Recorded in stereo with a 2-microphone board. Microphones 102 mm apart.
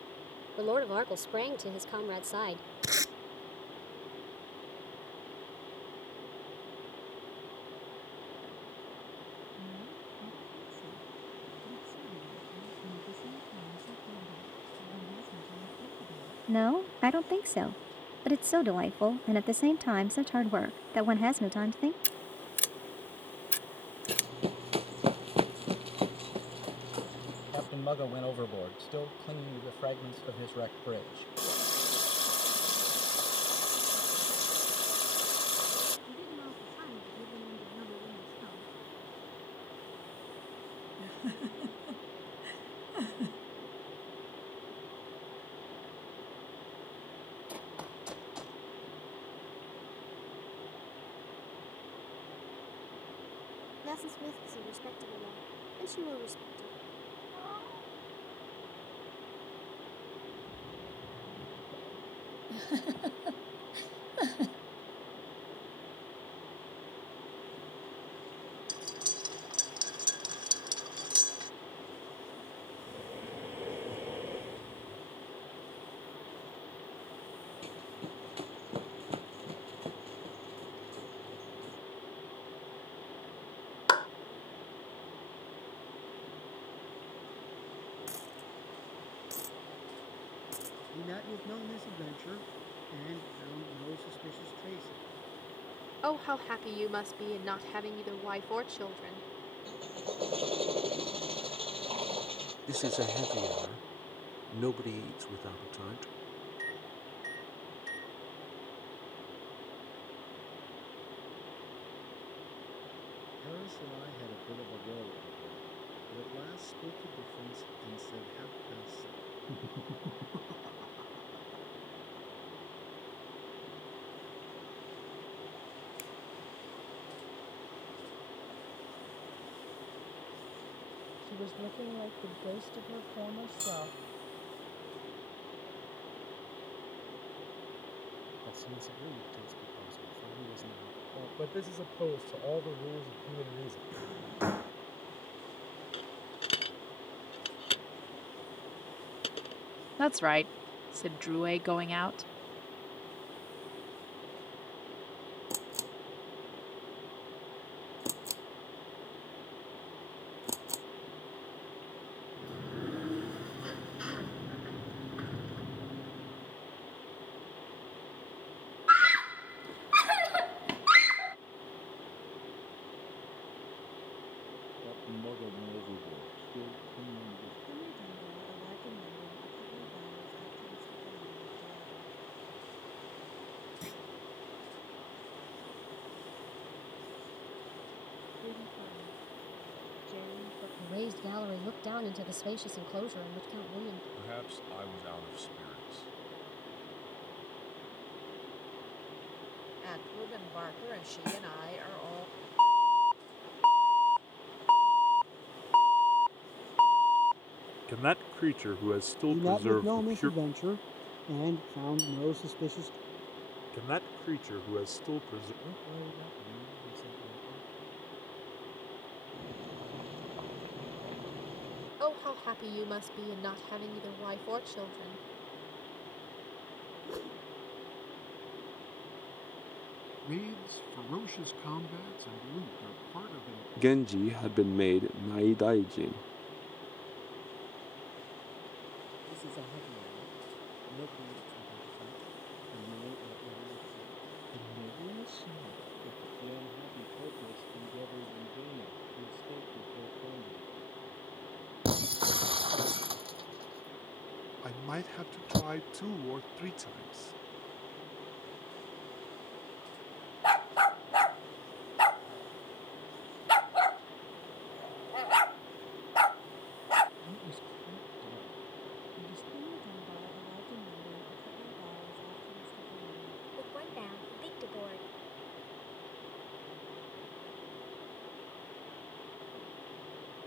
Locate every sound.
0.6 s a woman speaking: 65° right (ahead or behind)
2.8 s tape being pulled: 35° right (ahead or behind)
9.6 s a woman speaking: 75° right (ahead or behind)
16.5 s a woman speaking: 15° right (ahead or behind)
22.0 s scissors: 20° left (ahead or behind)
24.1 s running footsteps: 85° right; by 27.7 s 70° right (ahead or behind)
27.5 s a man speaking: 55° left (ahead or behind)
31.4 s a running tap: 70° left (ahead or behind)
36.1 s a woman speaking: 30° right (ahead or behind)
41.0 s a giggle: 25° right (ahead or behind)
47.5 s running footsteps: 15° right (ahead or behind); by 48.6 s 5° right (ahead or behind)
53.8 s a woman speaking: 25° right (ahead or behind)
57.3 s a cat meowing: 25° right (ahead or behind)
60.3 s a splash: 45° left (ahead or behind)
62.5 s a giggle: 45° right (ahead or behind)
68.7 s cutlery clinking: 50° right (ahead or behind)
72.7 s breathing: 20° right (ahead or behind)
77.6 s running footsteps: 80° right
83.9 s a clap: 60° left (ahead or behind)
88.1 s a dropped coin: 30° right (ahead or behind)
90.9 s a man speaking: 5° left (ahead or behind)
96.0 s a woman speaking: 10° right (ahead or behind)
99.7 s a drill: 75° right (ahead or behind)
102.7 s a man speaking: 30° right (ahead or behind)
106.6 s a microwave: 35° right (ahead or behind)
113.4 s a man speaking: centre (ahead or behind)
119.5 s laughter: 45° right (ahead or behind)
126.0 s a finger snap: 75° left (ahead or behind)
131.2 s a woman speaking: 65° right (ahead or behind)
133.6 s a bell: 65° right (ahead or behind)
138.4 s a man speaking: 70° right (ahead or behind)
141.4 s a man speaking: 10° left (ahead or behind)
143.9 s a drawer: 20° right (ahead or behind)
145.9 s a dropped coin: 85° left
150.0 s a woman speaking: 10° right (ahead or behind)
155.5 s a camera shutter: 30° right (ahead or behind)
162.4 s a sliding door: 10° right (ahead or behind)
168.9 s a scream: 15° right (ahead or behind)
174.8 s a man speaking: 60° right (ahead or behind)
177.7 s a woman speaking: 35° right (ahead or behind)
183.8 s a clunk: 5° right (ahead or behind)
188.4 s a woman speaking: 75° right (ahead or behind)
190.8 s a woman speaking: 55° right (ahead or behind)
194.2 s a man speaking: 5° right (ahead or behind)
199.8 s a woman speaking: 5° left (ahead or behind)
201.3 s a snare drum: 25° right (ahead or behind)
202.6 s an alarm: 25° left (ahead or behind)
207.9 s a man speaking: 20° right (ahead or behind)
209.3 s a man speaking: 35° right (ahead or behind)
212.0 s a bell: 50° right (ahead or behind)
213.7 s a man speaking: 40° left (ahead or behind)
215.6 s a man speaking: 80° right
219.3 s boiling: 75° right (ahead or behind)
222.0 s a woman speaking: 55° right (ahead or behind)
227.1 s a whoosh: 30° right (ahead or behind)
230.2 s a man speaking: 15° left (ahead or behind)
233.8 s a man speaking: centre (ahead or behind)
239.3 s a man speaking: 25° right (ahead or behind)
244.5 s a man speaking: 80° right
246.4 s a man speaking: 65° right (ahead or behind)
251.8 s breaking glass: 70° right (ahead or behind)
254.6 s a man speaking: centre (ahead or behind)
260.4 s a dog barking: 55° left (ahead or behind)
267.2 s a man speaking: 45° right (ahead or behind)
269.5 s a woman speaking: 60° right (ahead or behind)
273.6 s a woman speaking: 5° left (ahead or behind)